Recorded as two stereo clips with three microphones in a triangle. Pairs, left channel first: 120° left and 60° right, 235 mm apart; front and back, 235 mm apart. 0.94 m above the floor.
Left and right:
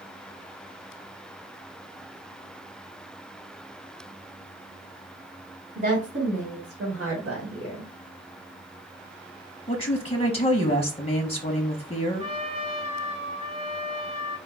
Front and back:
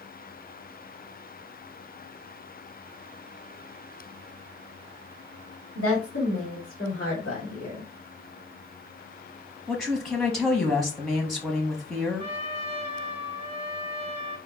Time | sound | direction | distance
5.8 | a woman speaking | 20° right | 2.5 m
9.7 | a woman speaking | 85° left | 0.9 m
12.2 | a trumpet | 120° right | 1.0 m